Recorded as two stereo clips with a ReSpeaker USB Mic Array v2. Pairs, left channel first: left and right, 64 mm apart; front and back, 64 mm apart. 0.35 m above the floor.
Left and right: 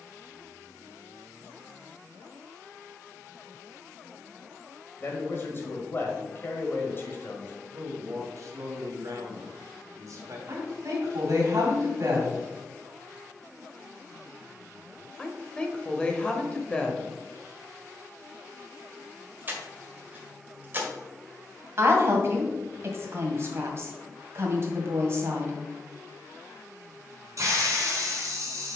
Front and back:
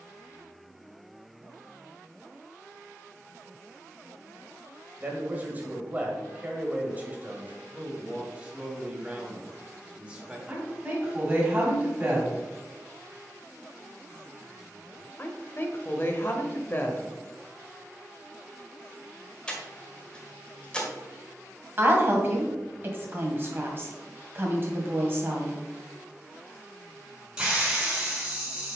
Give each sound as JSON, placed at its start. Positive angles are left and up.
{"t": 5.0, "sound": "a man speaking", "azimuth_deg": 125, "distance_m": 1.8}
{"t": 7.7, "sound": "a man speaking", "azimuth_deg": -110, "distance_m": 2.5}
{"t": 10.5, "sound": "a woman speaking", "azimuth_deg": -115, "distance_m": 3.0}
{"t": 15.2, "sound": "a woman speaking", "azimuth_deg": 20, "distance_m": 1.3}
{"t": 19.5, "sound": "breathing", "azimuth_deg": -65, "distance_m": 1.6}
{"t": 21.8, "sound": "a woman speaking", "azimuth_deg": -130, "distance_m": 1.9}
{"t": 27.4, "sound": "a hiss", "azimuth_deg": -105, "distance_m": 2.5}